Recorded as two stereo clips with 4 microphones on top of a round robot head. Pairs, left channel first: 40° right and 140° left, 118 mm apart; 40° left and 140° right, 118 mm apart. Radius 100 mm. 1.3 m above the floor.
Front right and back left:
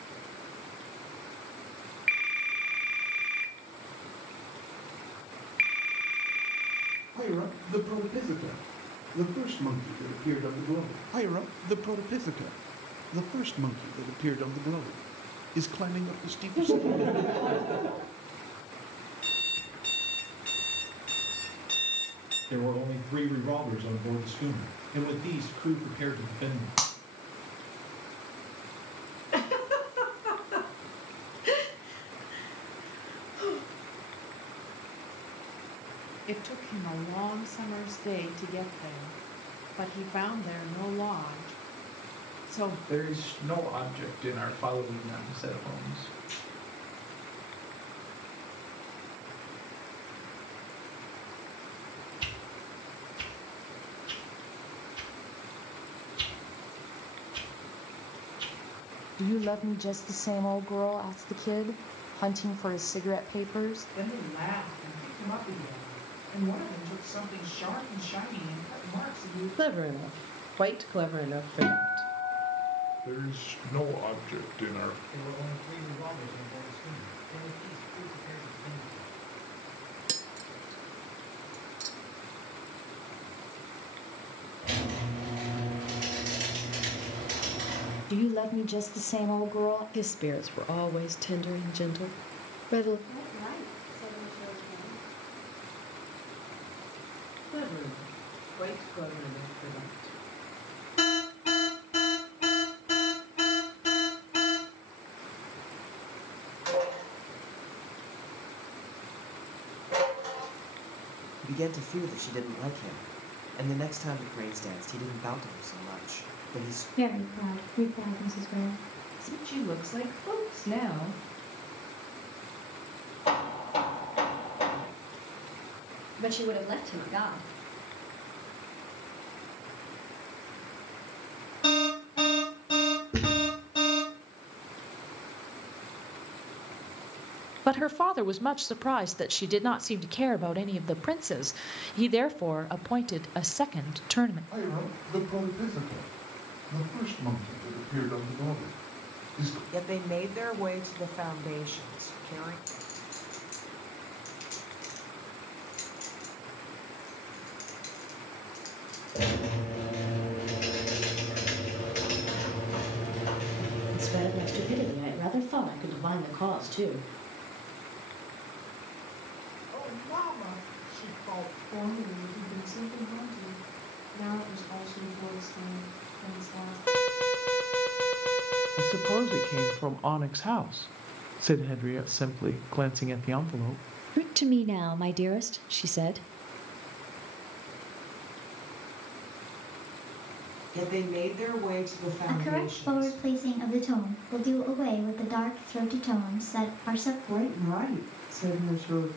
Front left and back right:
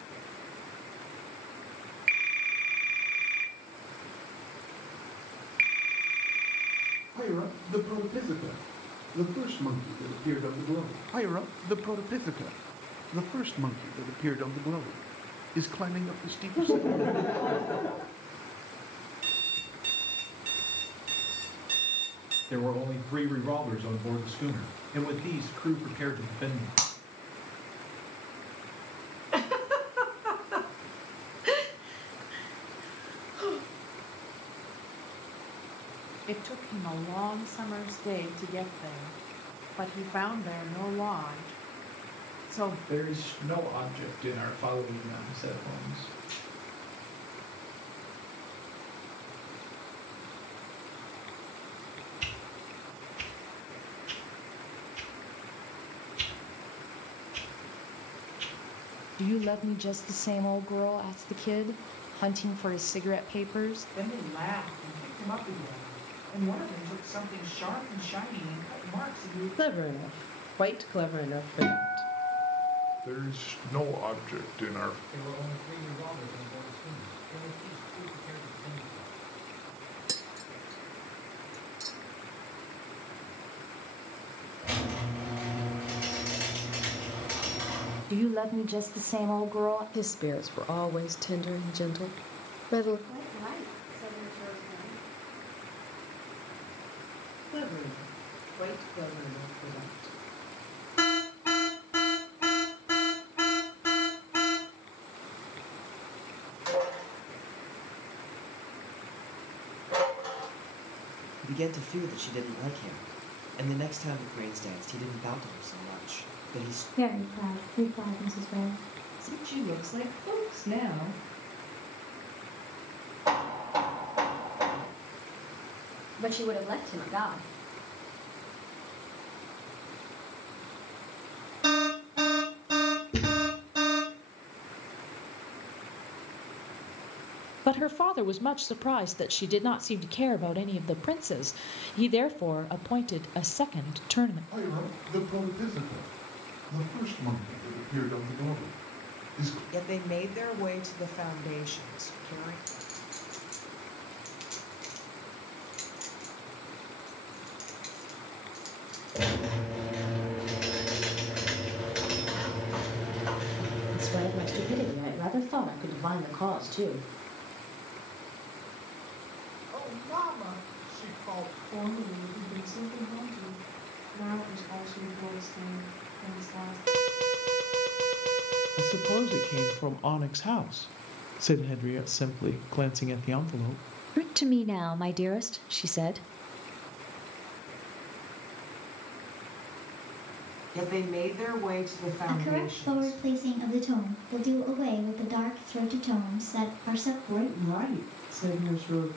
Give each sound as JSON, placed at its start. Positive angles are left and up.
{"t": 2.1, "sound": "a phone ringing", "azimuth_deg": -135, "distance_m": 0.5}
{"t": 7.2, "sound": "a man speaking", "azimuth_deg": 180, "distance_m": 4.0}
{"t": 11.1, "sound": "a man speaking", "azimuth_deg": 145, "distance_m": 0.8}
{"t": 16.6, "sound": "laughter", "azimuth_deg": 115, "distance_m": 0.7}
{"t": 19.2, "sound": "an alarm clock", "azimuth_deg": -120, "distance_m": 1.9}
{"t": 22.5, "sound": "a man speaking", "azimuth_deg": 145, "distance_m": 3.0}
{"t": 26.8, "sound": "breaking glass", "azimuth_deg": -130, "distance_m": 1.8}
{"t": 29.3, "sound": "a giggle", "azimuth_deg": -55, "distance_m": 1.5}
{"t": 36.3, "sound": "a woman speaking", "azimuth_deg": -30, "distance_m": 1.5}
{"t": 42.9, "sound": "a man speaking", "azimuth_deg": -140, "distance_m": 3.0}
{"t": 46.2, "sound": "tearing paper", "azimuth_deg": -15, "distance_m": 2.0}
{"t": 52.2, "sound": "a whoosh", "azimuth_deg": -170, "distance_m": 1.1}
{"t": 59.2, "sound": "a woman speaking", "azimuth_deg": 20, "distance_m": 0.5}
{"t": 64.0, "sound": "a woman speaking", "azimuth_deg": -35, "distance_m": 4.0}
{"t": 69.6, "sound": "a woman speaking", "azimuth_deg": 90, "distance_m": 0.8}
{"t": 71.6, "sound": "a guitar", "azimuth_deg": 180, "distance_m": 2.5}
{"t": 73.0, "sound": "a man speaking", "azimuth_deg": -40, "distance_m": 1.1}
{"t": 75.1, "sound": "a man speaking", "azimuth_deg": -65, "distance_m": 6.5}
{"t": 80.1, "sound": "tapping", "azimuth_deg": 155, "distance_m": 0.6}
{"t": 84.6, "sound": "a squeak", "azimuth_deg": 150, "distance_m": 4.5}
{"t": 88.1, "sound": "a woman speaking", "azimuth_deg": -65, "distance_m": 0.6}
{"t": 89.9, "sound": "a woman speaking", "azimuth_deg": -20, "distance_m": 0.6}
{"t": 93.1, "sound": "a woman speaking", "azimuth_deg": -65, "distance_m": 3.0}
{"t": 97.5, "sound": "a woman speaking", "azimuth_deg": 0, "distance_m": 3.5}
{"t": 101.0, "sound": "an alarm", "azimuth_deg": -30, "distance_m": 3.0}
{"t": 106.7, "sound": "dishes clattering", "azimuth_deg": 175, "distance_m": 4.0}
{"t": 111.4, "sound": "a man speaking", "azimuth_deg": -155, "distance_m": 1.1}
{"t": 117.0, "sound": "a woman speaking", "azimuth_deg": -25, "distance_m": 2.5}
{"t": 119.4, "sound": "a woman speaking", "azimuth_deg": -120, "distance_m": 1.5}
{"t": 123.2, "sound": "hammering", "azimuth_deg": -80, "distance_m": 5.0}
{"t": 126.2, "sound": "a woman speaking", "azimuth_deg": 145, "distance_m": 1.9}
{"t": 131.6, "sound": "an alarm", "azimuth_deg": -85, "distance_m": 5.0}
{"t": 133.1, "sound": "a thud", "azimuth_deg": 75, "distance_m": 1.0}
{"t": 137.7, "sound": "a woman speaking", "azimuth_deg": 50, "distance_m": 0.6}
{"t": 144.5, "sound": "a man speaking", "azimuth_deg": -145, "distance_m": 6.0}
{"t": 149.7, "sound": "a woman speaking", "azimuth_deg": 65, "distance_m": 0.9}
{"t": 152.7, "sound": "a clink", "azimuth_deg": -55, "distance_m": 1.9}
{"t": 159.2, "sound": "a squeak", "azimuth_deg": -55, "distance_m": 1.2}
{"t": 163.9, "sound": "a woman speaking", "azimuth_deg": 165, "distance_m": 2.0}
{"t": 169.7, "sound": "a woman speaking", "azimuth_deg": -75, "distance_m": 6.0}
{"t": 171.7, "sound": "a woman speaking", "azimuth_deg": -85, "distance_m": 3.5}
{"t": 176.9, "sound": "an alarm", "azimuth_deg": -115, "distance_m": 0.8}
{"t": 178.8, "sound": "a woman speaking", "azimuth_deg": 60, "distance_m": 0.6}
{"t": 184.2, "sound": "a woman speaking", "azimuth_deg": 135, "distance_m": 0.5}
{"t": 190.7, "sound": "a woman speaking", "azimuth_deg": 140, "distance_m": 4.5}
{"t": 192.3, "sound": "a woman speaking", "azimuth_deg": -120, "distance_m": 2.5}
{"t": 197.2, "sound": "a woman speaking", "azimuth_deg": -155, "distance_m": 3.5}